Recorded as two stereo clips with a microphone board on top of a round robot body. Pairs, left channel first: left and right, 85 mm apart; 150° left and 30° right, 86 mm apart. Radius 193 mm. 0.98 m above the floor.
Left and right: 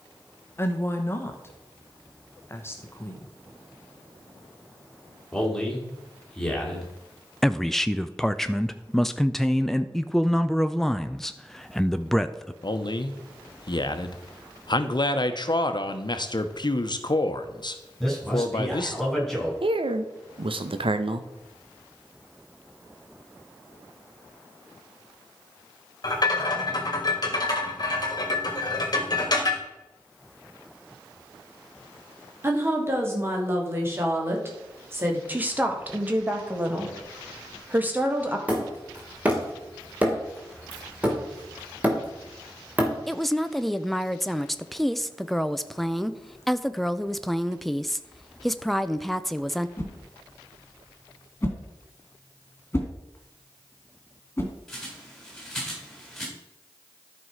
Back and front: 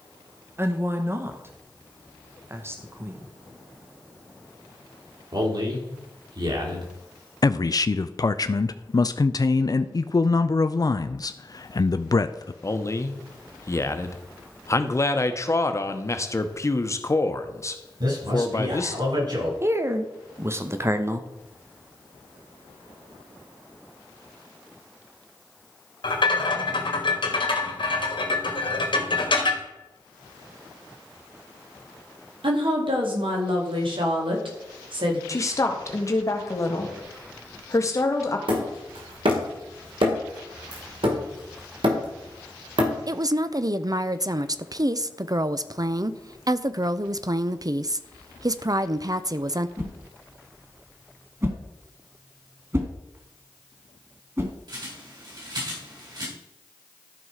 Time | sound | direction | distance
0.6 | a woman speaking | 30° left | 1.0 m
5.3 | a man speaking | 5° left | 3 m
7.4 | a man speaking | 175° left | 0.6 m
12.6 | a man speaking | 100° left | 1.2 m
18.0 | a man speaking | straight ahead | 6.5 m
19.6 | a man speaking | 90° right | 1.0 m
26.0 | a rattle | 130° left | 1.9 m
32.4 | a woman speaking | 30° right | 2.5 m
35.3 | a woman speaking | 160° right | 1.8 m
38.5 | hammering | 20° right | 3 m
43.1 | a woman speaking | straight ahead | 0.7 m
49.8 | a whoosh | 25° left | 2.5 m
54.7 | a bird | 5° left | 3.5 m